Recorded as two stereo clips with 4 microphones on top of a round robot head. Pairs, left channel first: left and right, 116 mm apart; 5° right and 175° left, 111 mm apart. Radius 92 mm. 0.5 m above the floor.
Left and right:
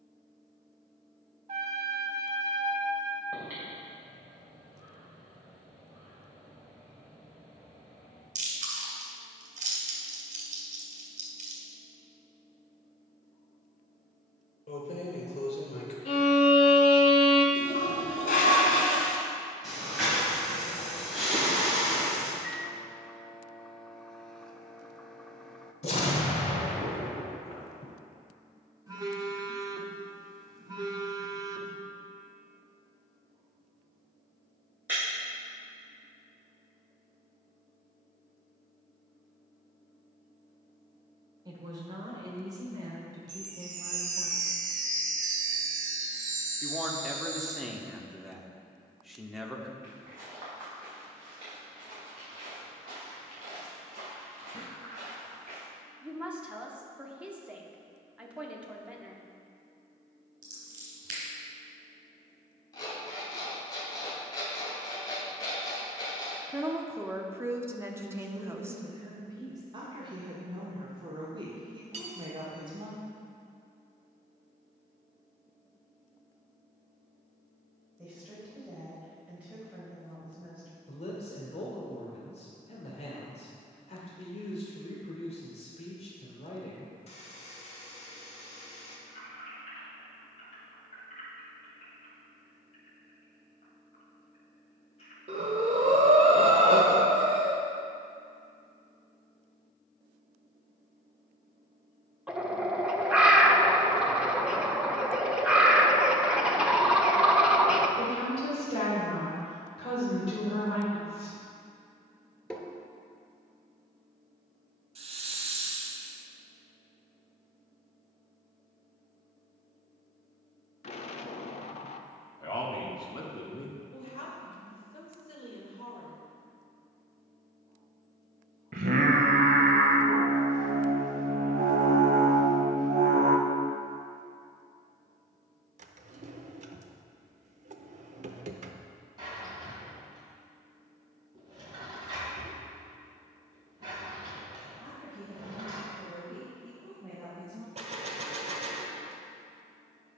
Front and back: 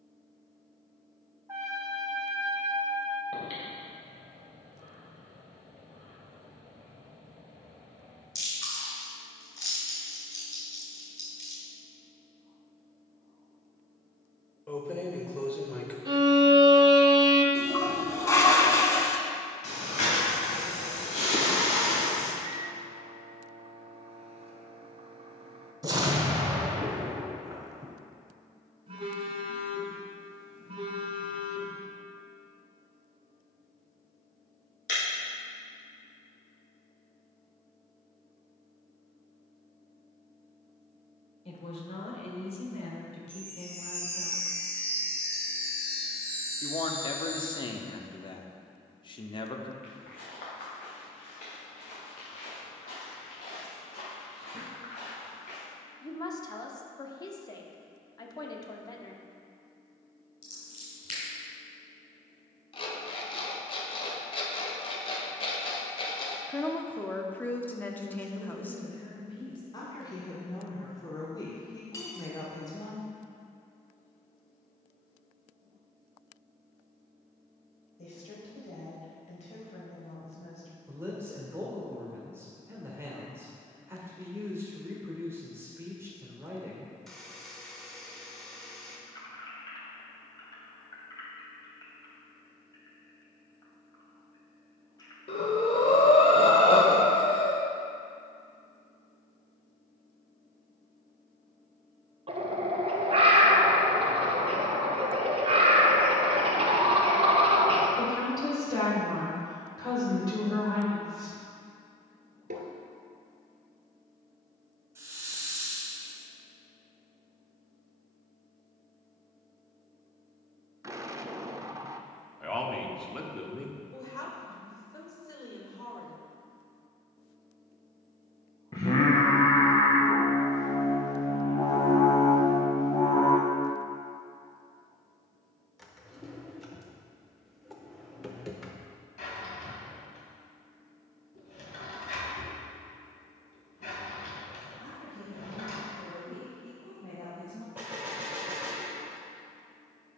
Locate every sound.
1.5 s a trumpet: 115° right, 1.0 m
3.3 s breathing: 15° right, 3 m
8.3 s chewing: 75° right, 1.8 m
14.7 s keys jangling: 70° left, 1.2 m
16.1 s a violin: 120° left, 1.0 m
17.6 s a toilet flushing: 55° left, 1.0 m
19.6 s breathing: straight ahead, 3 m
22.4 s a microwave: 175° left, 0.9 m
25.8 s an explosion: 115° left, 1.9 m
28.9 s a phone buzzing: 145° right, 1.1 m
34.9 s breaking glass: 10° right, 3 m
41.5 s a woman speaking: 30° right, 1.6 m
43.3 s a chime: 90° right, 0.8 m
46.6 s a man speaking: straight ahead, 0.9 m
49.8 s footsteps: 15° right, 3 m; by 55.6 s 50° right, 5 m
56.0 s a woman speaking: 20° right, 1.1 m
60.4 s scissors: 55° right, 3 m
62.7 s an alarm clock: 30° left, 1.5 m
66.5 s a woman speaking: 60° right, 0.9 m
68.0 s a woman speaking: 40° right, 2.0 m
69.7 s a woman speaking: 55° right, 1.4 m
71.9 s cutlery clinking: 75° right, 1.2 m
78.0 s a woman speaking: 10° right, 3 m
80.9 s a man speaking: 105° left, 2 m
87.1 s a buzzer: 80° left, 2.5 m
89.1 s keys jangling: 45° left, 2.5 m
95.3 s breathing: 50° right, 0.9 m
102.3 s a bird: 170° right, 1.1 m
108.0 s a woman speaking: 45° left, 2.5 m
112.5 s tapping: 175° left, 1.7 m
115.0 s a hiss: 120° right, 1.0 m
120.8 s an explosion: 110° left, 0.6 m
122.4 s a man speaking: 70° left, 1.4 m
123.9 s a woman speaking: 45° left, 1.9 m
128.7 s singing: 75° right, 0.7 m
135.8 s a drawer: 100° right, 0.6 m
139.2 s a drawer: 30° right, 1.9 m
144.8 s a woman speaking: 20° right, 2.5 m
147.8 s a gunshot: 110° right, 1.4 m